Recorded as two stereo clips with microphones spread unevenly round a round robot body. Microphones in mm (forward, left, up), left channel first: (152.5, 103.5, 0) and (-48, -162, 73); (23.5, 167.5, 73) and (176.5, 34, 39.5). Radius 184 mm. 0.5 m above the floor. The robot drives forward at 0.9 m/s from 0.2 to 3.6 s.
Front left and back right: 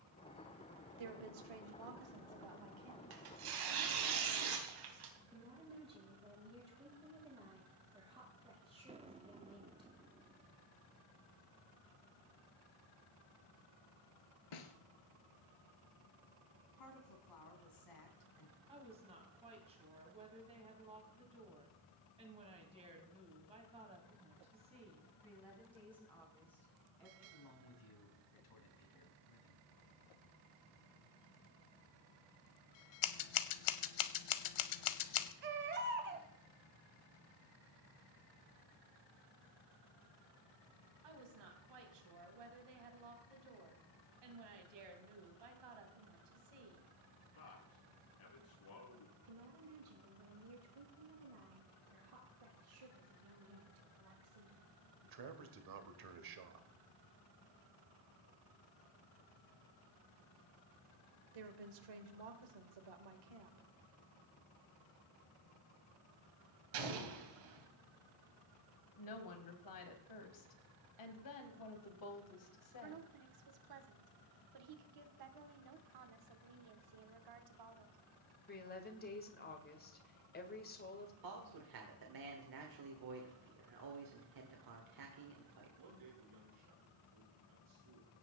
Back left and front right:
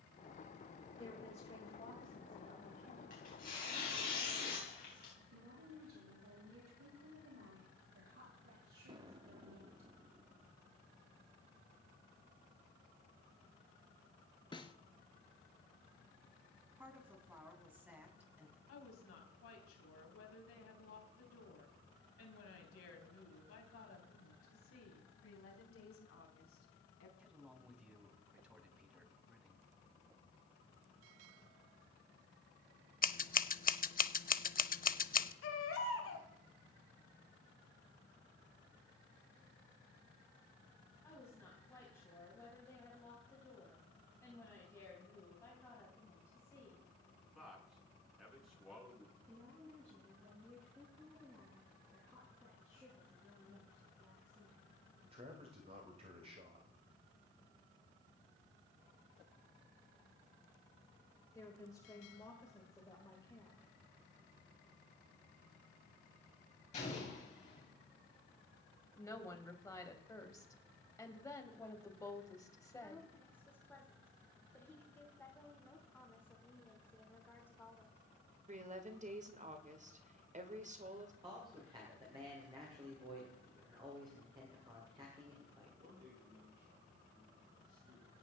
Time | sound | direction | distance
1.0 | a woman speaking | 145° right | 2.5 m
3.1 | tearing paper | 155° right | 3.5 m
5.2 | a woman speaking | 50° right | 9.5 m
8.9 | an explosion | 50° right | 1.2 m
14.5 | a snare drum | 75° left | 1.6 m
16.8 | a woman speaking | 40° left | 3.5 m
18.7 | a woman speaking | 155° left | 4 m
25.2 | a woman speaking | 135° left | 4.5 m
27.2 | a man speaking | 40° left | 3.5 m
33.0 | scissors | 85° left | 0.9 m
35.4 | a baby crying | 165° left | 2 m
41.0 | a woman speaking | 140° right | 4.5 m
47.4 | a man speaking | 45° left | 7 m
49.2 | a woman speaking | 120° right | 8.5 m
55.0 | a man speaking | 105° right | 2.5 m
61.3 | a woman speaking | 140° right | 2 m
66.7 | an explosion | 150° right | 3 m
69.0 | a woman speaking | 60° left | 3.5 m
72.8 | a woman speaking | 135° right | 1.9 m
78.5 | a woman speaking | straight ahead | 2 m
81.2 | a man speaking | 105° right | 2.5 m
85.8 | a man speaking | 105° right | 10 m